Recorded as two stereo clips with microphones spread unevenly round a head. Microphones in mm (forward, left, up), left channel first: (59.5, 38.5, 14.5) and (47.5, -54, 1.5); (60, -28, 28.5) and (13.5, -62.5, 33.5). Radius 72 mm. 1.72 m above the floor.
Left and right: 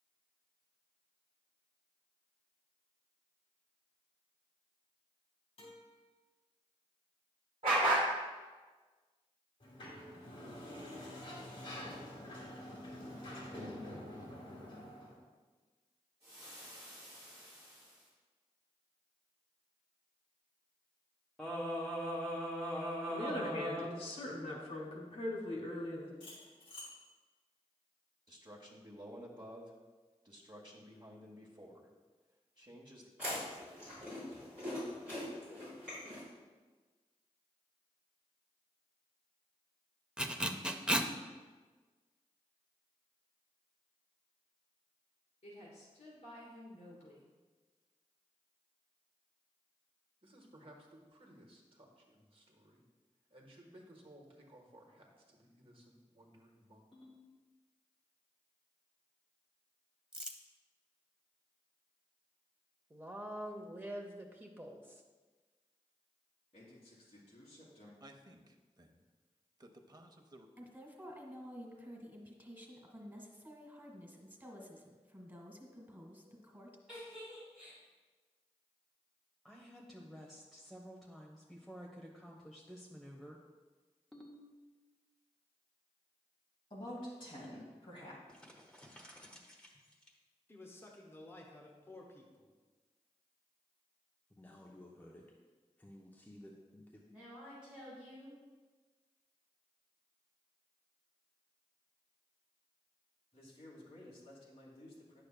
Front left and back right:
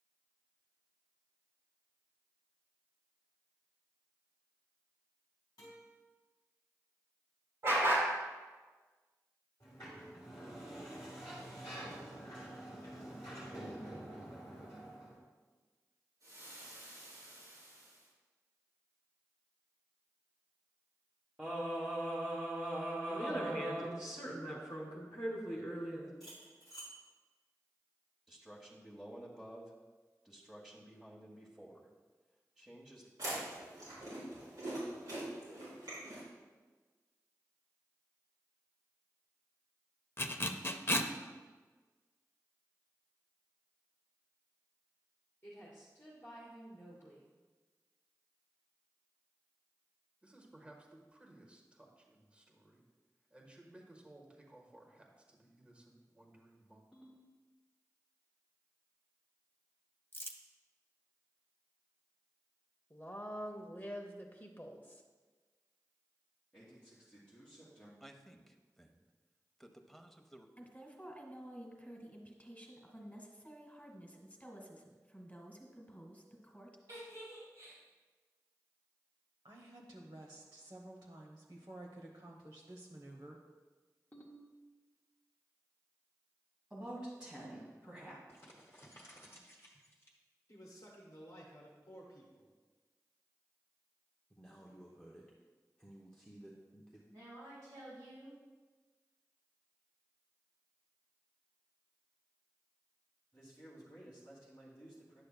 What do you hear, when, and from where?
5.6 s a guitar: 95° left, 2.5 m
7.6 s a dog barking: 135° right, 2 m
9.6 s a sliding door: 95° left, 2 m
16.2 s frying: 165° right, 3 m
21.4 s singing: 150° left, 1.2 m
23.1 s a woman speaking: 85° left, 1.7 m
26.2 s cutlery clinking: 125° left, 2.5 m
28.3 s a man speaking: 50° right, 1.0 m
33.2 s chewing: straight behind, 3.5 m
40.2 s a zipper: 15° right, 0.5 m
45.4 s a woman speaking: 105° left, 3 m
50.2 s a man speaking: 80° right, 1.2 m
56.9 s a ringtone: 130° left, 1.8 m
60.1 s crumpling: 15° right, 0.9 m
62.9 s a woman speaking: 25° right, 0.6 m
66.5 s a man speaking: 120° left, 3 m
68.0 s a man speaking: 50° right, 0.8 m
70.6 s a woman speaking: 35° right, 1.6 m
76.9 s a giggle: 175° left, 3.5 m
79.5 s a woman speaking: 170° left, 0.8 m
84.1 s a ringtone: 30° left, 0.9 m
86.7 s a woman speaking: 135° left, 2 m
88.3 s crumpling: 15° left, 1.1 m
90.5 s a man speaking: 30° left, 0.9 m
94.3 s a man speaking: 110° left, 0.6 m
97.1 s a woman speaking: straight behind, 2.0 m
103.3 s a man speaking: 105° left, 2.0 m